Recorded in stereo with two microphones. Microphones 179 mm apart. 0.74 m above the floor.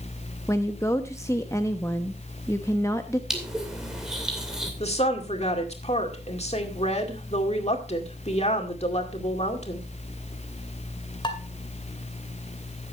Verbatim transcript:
When you go to see anyone, you cannot... De- the sun forgot its part and sank red, though reluctant, beyond the delectable mountain.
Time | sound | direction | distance
0.5 | a woman speaking | 15° left (ahead or behind) | 0.9 m
3.3 | crushing | 5° right (ahead or behind) | 2.5 m
4.8 | a woman speaking | 35° left (ahead or behind) | 2 m
11.2 | dishes clattering | 25° left (ahead or behind) | 2 m